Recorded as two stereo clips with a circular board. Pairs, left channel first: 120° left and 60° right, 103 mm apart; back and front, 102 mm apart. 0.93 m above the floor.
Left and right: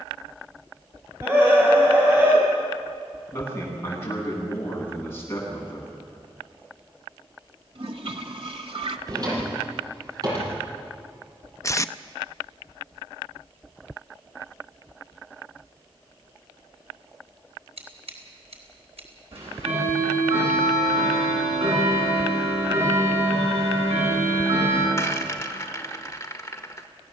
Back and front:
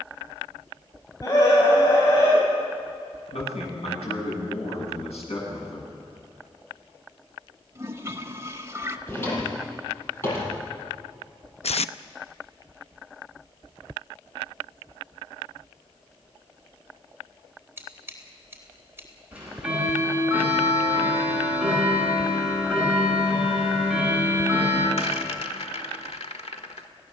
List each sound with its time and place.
1.2 s a scream: 125° right, 5.5 m
3.3 s a man speaking: 175° right, 9 m
7.8 s a toilet flushing: 60° right, 1.3 m
9.1 s a drawer: 110° right, 7.5 m
11.6 s tape being pulled: straight behind, 0.6 m
17.8 s scissors: 65° right, 3.5 m
19.3 s ticking: 75° right, 10 m
25.0 s a rattle: straight behind, 1.6 m